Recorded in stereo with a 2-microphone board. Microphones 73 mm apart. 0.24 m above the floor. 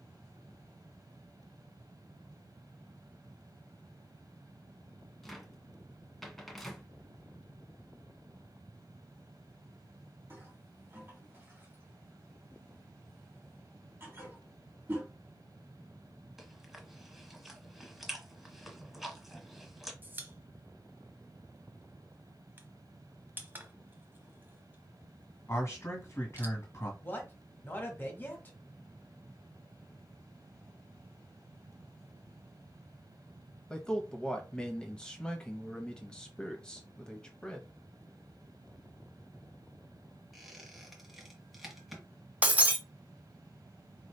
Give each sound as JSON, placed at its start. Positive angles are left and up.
{"t": 5.2, "sound": "a cupboard door", "side_deg": 0, "distance_m": 1.1}
{"t": 10.3, "sound": "a toilet flushing", "side_deg": -30, "distance_m": 2.0}
{"t": 16.4, "sound": "chewing", "side_deg": 0, "distance_m": 1.3}
{"t": 20.0, "sound": "a pop", "side_deg": -30, "distance_m": 0.9}
{"t": 25.5, "sound": "a man speaking", "side_deg": 35, "distance_m": 1.7}
{"t": 27.0, "sound": "a man speaking", "side_deg": 25, "distance_m": 1.5}
{"t": 33.7, "sound": "a man speaking", "side_deg": 10, "distance_m": 0.9}
{"t": 40.3, "sound": "a squeak", "side_deg": -5, "distance_m": 1.6}
{"t": 42.4, "sound": "breaking glass", "side_deg": -20, "distance_m": 0.6}